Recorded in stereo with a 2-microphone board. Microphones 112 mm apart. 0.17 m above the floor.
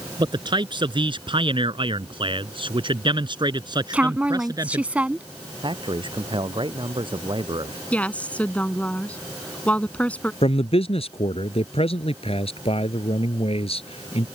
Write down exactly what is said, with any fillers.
But the types of these pioneer ironclads, which had demonstrated such Count unprecedented... Count more lengths, she said. Factories compel great numbers of laborers. Yes, said Danglars. While the perspir... From the business quarter, they presently passed by the running ways in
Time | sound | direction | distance
0.2 | a man speaking | 45° right (ahead or behind) | ?
3.9 | a woman speaking | 10° right (ahead or behind) | ?
5.6 | a man speaking | 50° right (ahead or behind) | ?
7.9 | a woman speaking | 10° left (ahead or behind) | ?
10.4 | a man speaking | 60° left (ahead or behind) | ?